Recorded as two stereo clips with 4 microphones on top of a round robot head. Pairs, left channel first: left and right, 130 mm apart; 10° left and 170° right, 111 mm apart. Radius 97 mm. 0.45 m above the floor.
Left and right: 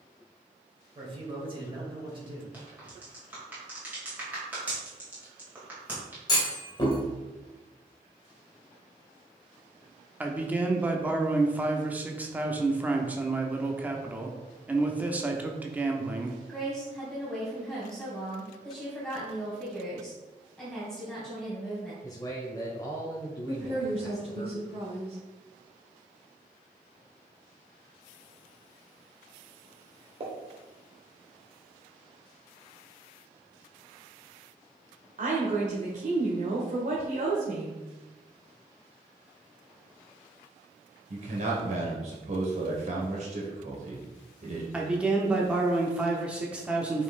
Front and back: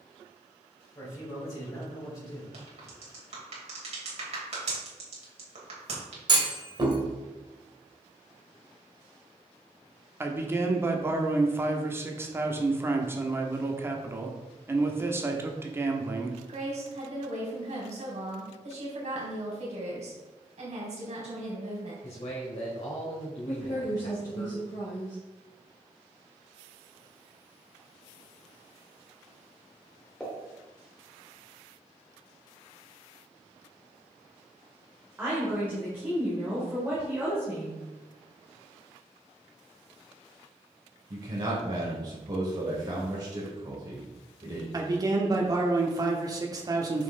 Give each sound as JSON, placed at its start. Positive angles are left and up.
{"t": 0.9, "sound": "a man speaking", "azimuth_deg": -45, "distance_m": 2.5}
{"t": 2.5, "sound": "a crack", "azimuth_deg": -165, "distance_m": 3.0}
{"t": 6.3, "sound": "a clunk", "azimuth_deg": 150, "distance_m": 2.0}
{"t": 10.2, "sound": "a man speaking", "azimuth_deg": -150, "distance_m": 0.9}
{"t": 16.5, "sound": "a woman speaking", "azimuth_deg": 175, "distance_m": 3.0}
{"t": 22.0, "sound": "a man speaking", "azimuth_deg": 30, "distance_m": 1.7}
{"t": 23.5, "sound": "a woman speaking", "azimuth_deg": -45, "distance_m": 3.0}
{"t": 30.2, "sound": "a pop", "azimuth_deg": -70, "distance_m": 2.0}
{"t": 35.2, "sound": "a woman speaking", "azimuth_deg": -95, "distance_m": 1.5}
{"t": 41.1, "sound": "a man speaking", "azimuth_deg": -115, "distance_m": 2.5}
{"t": 44.7, "sound": "a man speaking", "azimuth_deg": -165, "distance_m": 1.0}